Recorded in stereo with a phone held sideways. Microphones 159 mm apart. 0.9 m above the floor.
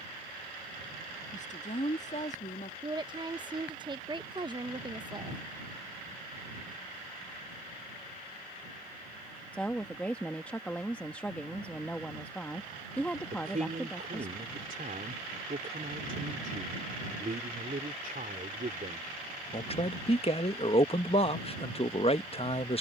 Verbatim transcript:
Mister Jones says we must. You would at times seem to take great pleasure in whipping a slave. So, with a great many chucklings and shruggings when no one was by, he had departed King after breakfast. The Queen of the town will come out to meet you, leading a little child with them. Don't try to peek at it or open the box until the right time is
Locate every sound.
1.3 s a woman speaking: 50° left (ahead or behind)
2.8 s a woman speaking: 30° right (ahead or behind)
9.5 s a woman speaking: 10° left (ahead or behind)
13.3 s a man speaking: 60° right (ahead or behind)
19.5 s a man speaking: 40° left (ahead or behind)